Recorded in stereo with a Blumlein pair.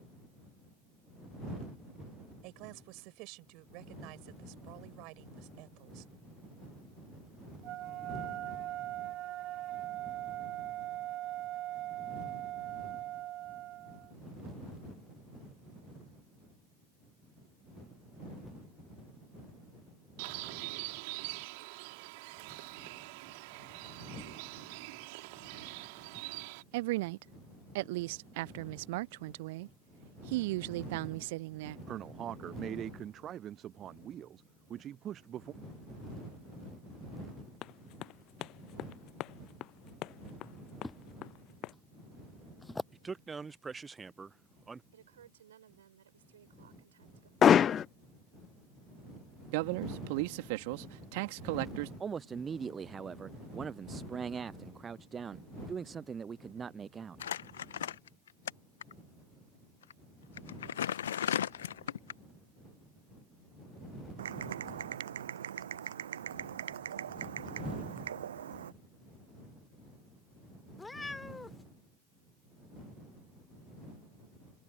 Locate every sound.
2.4 s a woman speaking: 40° right
7.6 s a flute: 35° right
20.2 s a bird: 45° right
26.7 s a woman speaking: 50° right
31.9 s a man speaking: 30° right
37.6 s running footsteps: 35° left
40.8 s a thud: 10° left
42.9 s a man speaking: 15° right
44.9 s a woman speaking: 65° right
47.4 s hammering: 25° left
49.5 s a man speaking: 50° right
52.0 s a man speaking: 15° right
57.2 s crumpling: 65° left
64.2 s typing on a keyboard: 65° right
70.8 s a cat meowing: 10° left